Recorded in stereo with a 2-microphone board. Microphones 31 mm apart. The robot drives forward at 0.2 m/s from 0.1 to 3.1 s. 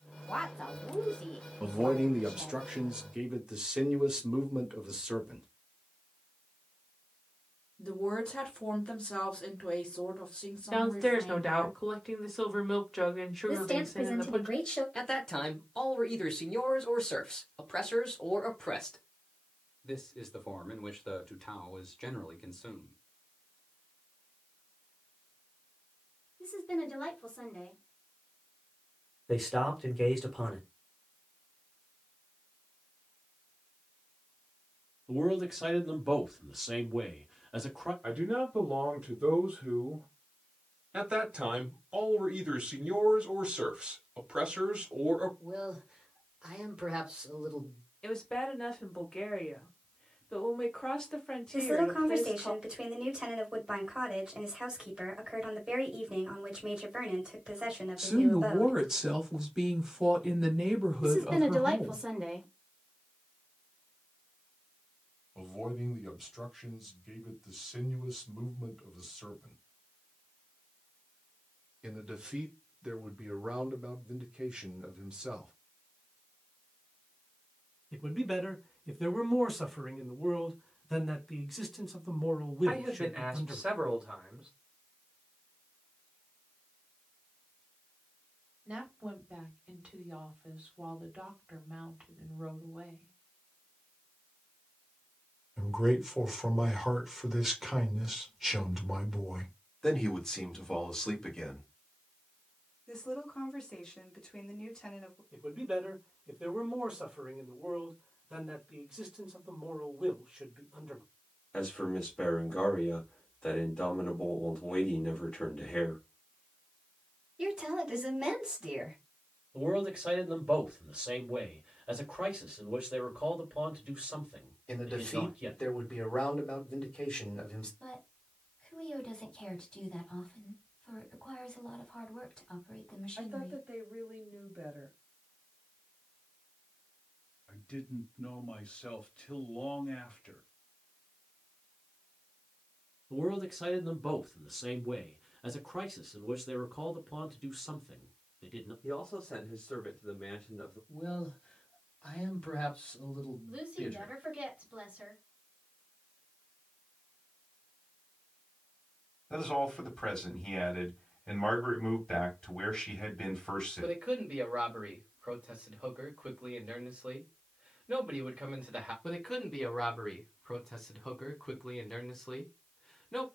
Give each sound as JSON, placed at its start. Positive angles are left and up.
{"t": 0.3, "sound": "a woman speaking", "side_deg": 35, "distance_m": 0.9}
{"t": 1.6, "sound": "a man speaking", "side_deg": -30, "distance_m": 0.9}
{"t": 7.8, "sound": "a woman speaking", "side_deg": 35, "distance_m": 1.4}
{"t": 10.7, "sound": "a woman speaking", "side_deg": 5, "distance_m": 1.0}
{"t": 13.5, "sound": "a woman speaking", "side_deg": 25, "distance_m": 1.1}
{"t": 14.9, "sound": "a man speaking", "side_deg": 25, "distance_m": 0.8}
{"t": 19.8, "sound": "a man speaking", "side_deg": 15, "distance_m": 0.9}
{"t": 26.4, "sound": "a woman speaking", "side_deg": 35, "distance_m": 1.6}
{"t": 29.3, "sound": "a man speaking", "side_deg": 0, "distance_m": 1.2}
{"t": 35.1, "sound": "a man speaking", "side_deg": -5, "distance_m": 1.2}
{"t": 38.0, "sound": "a man speaking", "side_deg": -35, "distance_m": 1.3}
{"t": 40.9, "sound": "a man speaking", "side_deg": -35, "distance_m": 1.1}
{"t": 45.4, "sound": "a man speaking", "side_deg": -30, "distance_m": 1.2}
{"t": 48.0, "sound": "a woman speaking", "side_deg": 25, "distance_m": 0.9}
{"t": 51.5, "sound": "a woman speaking", "side_deg": -25, "distance_m": 1.6}
{"t": 58.0, "sound": "a woman speaking", "side_deg": -20, "distance_m": 0.8}
{"t": 61.0, "sound": "a woman speaking", "side_deg": -20, "distance_m": 0.9}
{"t": 65.3, "sound": "a man speaking", "side_deg": -5, "distance_m": 1.5}
{"t": 71.8, "sound": "a man speaking", "side_deg": -25, "distance_m": 0.9}
{"t": 77.9, "sound": "a man speaking", "side_deg": 5, "distance_m": 0.8}
{"t": 82.7, "sound": "a man speaking", "side_deg": -30, "distance_m": 1.3}
{"t": 88.7, "sound": "a woman speaking", "side_deg": -45, "distance_m": 1.9}
{"t": 95.6, "sound": "a man speaking", "side_deg": -5, "distance_m": 1.3}
{"t": 99.8, "sound": "a man speaking", "side_deg": 20, "distance_m": 1.3}
{"t": 102.9, "sound": "a woman speaking", "side_deg": 20, "distance_m": 1.3}
{"t": 105.3, "sound": "a man speaking", "side_deg": -30, "distance_m": 1.6}
{"t": 111.5, "sound": "a man speaking", "side_deg": 25, "distance_m": 1.3}
{"t": 117.4, "sound": "a woman speaking", "side_deg": -25, "distance_m": 1.4}
{"t": 119.5, "sound": "a man speaking", "side_deg": -40, "distance_m": 2.0}
{"t": 124.7, "sound": "a man speaking", "side_deg": 30, "distance_m": 1.7}
{"t": 127.8, "sound": "a woman speaking", "side_deg": 30, "distance_m": 2.0}
{"t": 133.2, "sound": "a woman speaking", "side_deg": -60, "distance_m": 1.6}
{"t": 137.5, "sound": "a man speaking", "side_deg": 40, "distance_m": 1.2}
{"t": 143.1, "sound": "a man speaking", "side_deg": 5, "distance_m": 0.9}
{"t": 148.8, "sound": "a man speaking", "side_deg": 25, "distance_m": 1.0}
{"t": 150.9, "sound": "a man speaking", "side_deg": 45, "distance_m": 1.6}
{"t": 153.5, "sound": "a woman speaking", "side_deg": -50, "distance_m": 2.0}
{"t": 159.3, "sound": "a man speaking", "side_deg": 25, "distance_m": 1.9}
{"t": 163.8, "sound": "a man speaking", "side_deg": -45, "distance_m": 1.5}
{"t": 169.0, "sound": "a man speaking", "side_deg": 15, "distance_m": 0.9}